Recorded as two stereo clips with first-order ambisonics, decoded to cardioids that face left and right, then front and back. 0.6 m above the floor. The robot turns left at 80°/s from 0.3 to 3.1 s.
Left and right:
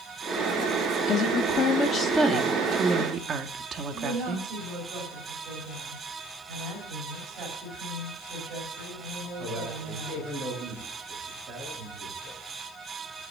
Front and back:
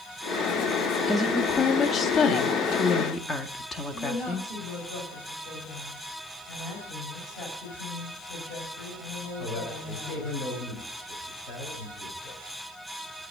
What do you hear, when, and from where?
1.1 s a woman speaking: 110° left, 0.7 m; by 4.5 s 55° right, 0.7 m
3.9 s a woman speaking: 50° right, 3.5 m
9.4 s a man speaking: 35° right, 6.5 m